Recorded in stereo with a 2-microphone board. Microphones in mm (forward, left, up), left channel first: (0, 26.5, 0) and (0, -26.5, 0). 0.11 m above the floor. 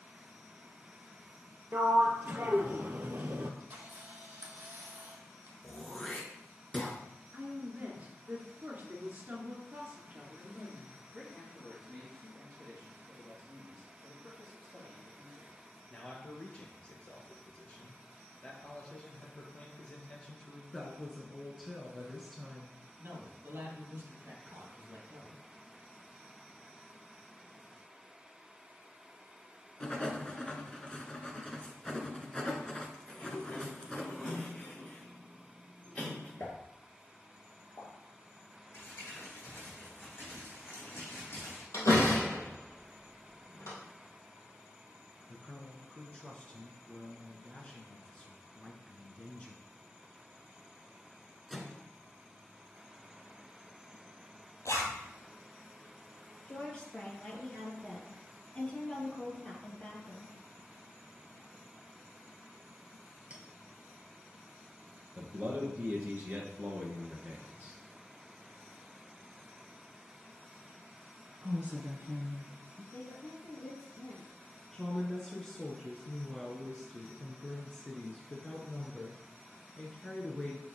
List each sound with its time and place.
1.7 s a sliding door: 40° right (ahead or behind), 0.8 m
3.6 s a camera shutter: 40° right (ahead or behind), 1.5 m
5.6 s throat clearing: 15° left (ahead or behind), 1.5 m
7.3 s a woman speaking: 40° right (ahead or behind), 2 m
11.1 s a man speaking: 20° left (ahead or behind), 3.5 m
15.9 s a man speaking: 25° left (ahead or behind), 1.8 m
20.7 s a woman speaking: centre (ahead or behind), 1.1 m
23.0 s a man speaking: 45° right (ahead or behind), 2.5 m
29.8 s writing: 20° left (ahead or behind), 1.0 m
33.1 s a sliding door: 25° left (ahead or behind), 2.5 m
36.4 s a pop: 55° left (ahead or behind), 2 m
38.7 s crumpling: 50° left (ahead or behind), 3.5 m
41.7 s a door slam: 65° left (ahead or behind), 2.5 m
45.3 s a man speaking: 20° left (ahead or behind), 1.3 m
51.5 s a microwave: 10° left (ahead or behind), 1.1 m
54.6 s a zipper: 70° left (ahead or behind), 1.3 m
56.5 s a woman speaking: 25° left (ahead or behind), 2.5 m
63.3 s a clink: 20° right (ahead or behind), 1.3 m
65.2 s a man speaking: 30° right (ahead or behind), 1.4 m
71.4 s a woman speaking: 25° right (ahead or behind), 1.2 m
72.9 s a woman speaking: 60° left (ahead or behind), 2.5 m
74.7 s a woman speaking: 15° left (ahead or behind), 1.1 m